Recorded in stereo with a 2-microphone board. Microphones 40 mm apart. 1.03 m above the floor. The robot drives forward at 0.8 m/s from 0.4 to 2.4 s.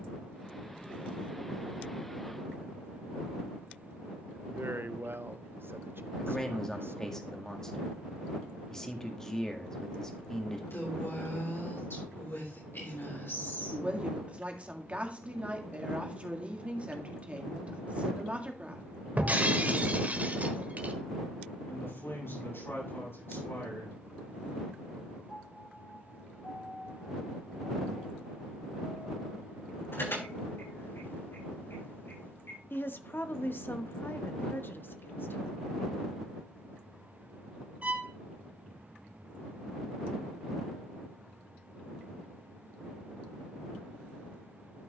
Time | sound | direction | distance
4.5 | a man speaking | 70° right (ahead or behind) | 0.6 m
6.2 | a man speaking | 15° left (ahead or behind) | 1.6 m
10.7 | a woman speaking | 80° left | 4 m
13.7 | a woman speaking | 35° right (ahead or behind) | 1.9 m
19.2 | breaking glass | 40° right (ahead or behind) | 1.2 m
21.7 | a man speaking | 85° left | 8 m
25.3 | a piano | 65° left (ahead or behind) | 6.5 m
29.9 | an alarm | 75° left (ahead or behind) | 7.5 m
32.7 | a woman speaking | 60° left (ahead or behind) | 0.9 m
37.8 | a violin | 35° right (ahead or behind) | 1.7 m